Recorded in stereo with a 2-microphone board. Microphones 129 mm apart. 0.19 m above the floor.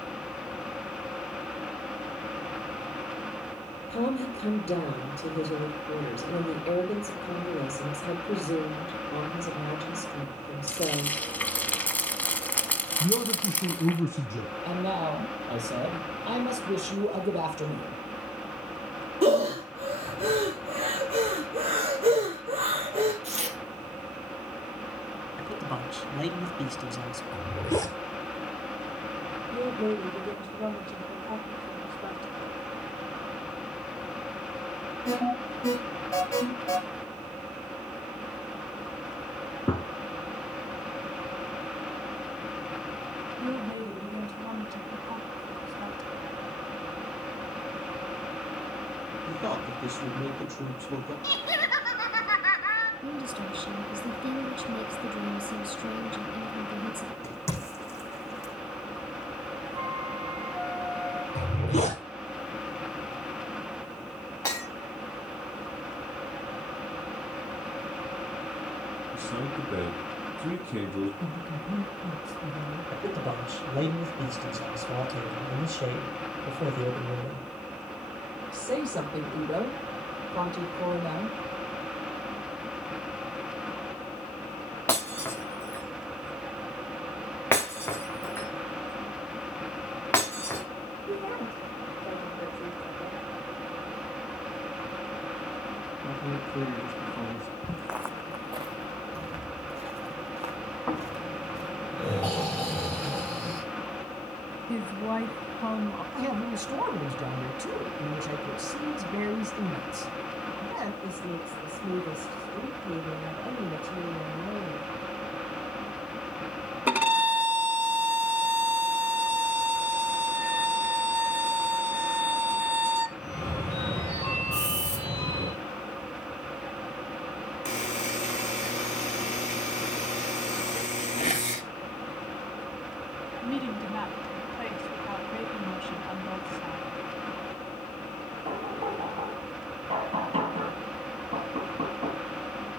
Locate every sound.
3.9 s a woman speaking: 60° left (ahead or behind), 4.5 m
10.7 s frying: 15° left (ahead or behind), 0.9 m
13.0 s a man speaking: 25° left (ahead or behind), 1.4 m
14.7 s a man speaking: 65° right (ahead or behind), 3.5 m
19.2 s breathing: 55° right (ahead or behind), 2.5 m
23.2 s tearing paper: 70° right (ahead or behind), 2 m
25.4 s a man speaking: centre (ahead or behind), 1.3 m
27.3 s a zipper: 30° left (ahead or behind), 1.1 m
29.5 s a woman speaking: 25° right (ahead or behind), 6.5 m
35.0 s an alarm: 25° left (ahead or behind), 3.5 m
39.7 s a gunshot: 35° left (ahead or behind), 1.2 m
43.4 s a woman speaking: 35° right (ahead or behind), 1.9 m
49.3 s a man speaking: 25° right (ahead or behind), 6.5 m
51.2 s laughter: 30° left (ahead or behind), 1.1 m
53.0 s a woman speaking: 45° right (ahead or behind), 1.7 m
57.2 s a crack: 20° left (ahead or behind), 8.5 m
59.7 s a flute: 15° left (ahead or behind), 8.5 m
61.4 s a zipper: 75° left (ahead or behind), 3 m
64.4 s breaking glass: 25° left (ahead or behind), 6.5 m
69.1 s a man speaking: 20° right (ahead or behind), 2.5 m
71.2 s a man speaking: 5° right (ahead or behind), 1.8 m
72.9 s a man speaking: 25° right (ahead or behind), 5 m
78.5 s a woman speaking: 30° right (ahead or behind), 6.5 m
84.9 s breaking glass: 20° left (ahead or behind), 4 m
91.1 s a woman speaking: 5° left (ahead or behind), 4.5 m
96.0 s a man speaking: 25° left (ahead or behind), 1.6 m
97.6 s footsteps: 15° left (ahead or behind), 0.5 m; by 101.7 s 65° right (ahead or behind), 3 m
100.9 s snoring: 15° left (ahead or behind), 7 m
104.7 s a woman speaking: 15° left (ahead or behind), 1.1 m
106.1 s a man speaking: 30° right (ahead or behind), 1.3 m
111.0 s a woman speaking: 10° right (ahead or behind), 5 m
116.9 s a violin: 15° right (ahead or behind), 0.6 m
123.2 s a phone ringing: 25° left (ahead or behind), 8 m
124.5 s a hiss: 75° left (ahead or behind), 2.5 m
127.7 s a buzzer: 90° left, 2.5 m
133.4 s a woman speaking: 5° left (ahead or behind), 1.0 m
138.4 s knocking: 60° right (ahead or behind), 3 m